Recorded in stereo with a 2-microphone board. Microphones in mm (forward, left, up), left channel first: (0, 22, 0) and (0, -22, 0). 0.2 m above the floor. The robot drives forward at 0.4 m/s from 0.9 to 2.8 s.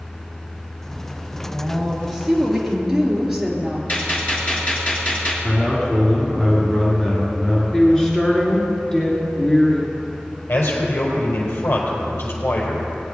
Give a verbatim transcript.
Well, we'll see what we can do, said Malcolm. I now told them I would run down the mountain. They were starting to get weary. As for the opening in front, which is wider,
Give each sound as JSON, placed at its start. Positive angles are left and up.
{"t": 1.5, "sound": "a woman speaking", "side_deg": -5, "distance_m": 2.5}
{"t": 3.9, "sound": "a gunshot", "side_deg": 35, "distance_m": 3.5}
{"t": 5.4, "sound": "a man speaking", "side_deg": 5, "distance_m": 3.0}
{"t": 7.7, "sound": "a woman speaking", "side_deg": 15, "distance_m": 2.5}
{"t": 10.5, "sound": "a man speaking", "side_deg": 80, "distance_m": 4.5}